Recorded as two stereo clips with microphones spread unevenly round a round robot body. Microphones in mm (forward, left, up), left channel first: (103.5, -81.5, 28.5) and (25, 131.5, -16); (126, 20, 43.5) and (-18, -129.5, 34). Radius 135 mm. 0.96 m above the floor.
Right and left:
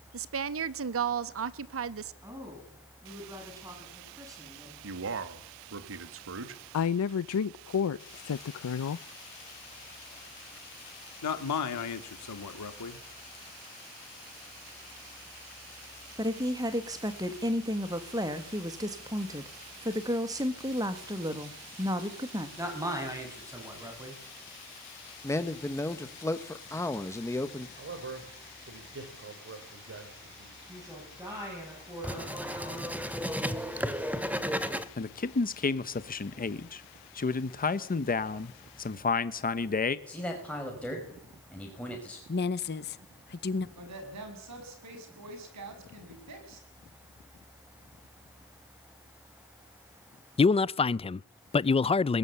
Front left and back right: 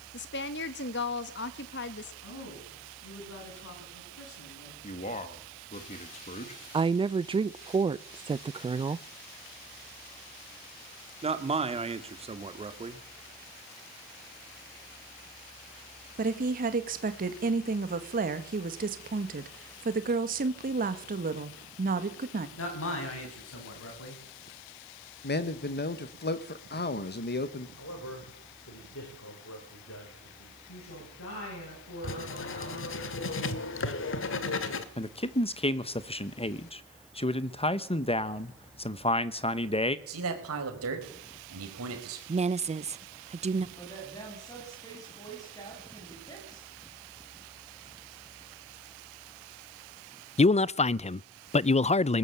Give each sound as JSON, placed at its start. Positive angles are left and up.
{"t": 0.1, "sound": "a woman speaking", "azimuth_deg": 90, "distance_m": 1.1}
{"t": 2.2, "sound": "a woman speaking", "azimuth_deg": 35, "distance_m": 8.5}
{"t": 4.8, "sound": "a man speaking", "azimuth_deg": 105, "distance_m": 1.8}
{"t": 6.7, "sound": "a woman speaking", "azimuth_deg": -75, "distance_m": 0.5}
{"t": 11.2, "sound": "a man speaking", "azimuth_deg": -75, "distance_m": 2.0}
{"t": 16.2, "sound": "a woman speaking", "azimuth_deg": 180, "distance_m": 1.7}
{"t": 22.6, "sound": "a man speaking", "azimuth_deg": 35, "distance_m": 7.5}
{"t": 25.2, "sound": "a man speaking", "azimuth_deg": 15, "distance_m": 1.3}
{"t": 27.8, "sound": "a man speaking", "azimuth_deg": 80, "distance_m": 4.5}
{"t": 30.7, "sound": "a woman speaking", "azimuth_deg": 35, "distance_m": 8.0}
{"t": 32.0, "sound": "writing", "azimuth_deg": 25, "distance_m": 1.7}
{"t": 35.0, "sound": "a man speaking", "azimuth_deg": -15, "distance_m": 1.2}
{"t": 40.1, "sound": "a man speaking", "azimuth_deg": -155, "distance_m": 5.0}
{"t": 42.3, "sound": "a woman speaking", "azimuth_deg": -105, "distance_m": 0.9}
{"t": 43.8, "sound": "a woman speaking", "azimuth_deg": 125, "distance_m": 6.5}
{"t": 50.4, "sound": "a man speaking", "azimuth_deg": 0, "distance_m": 0.5}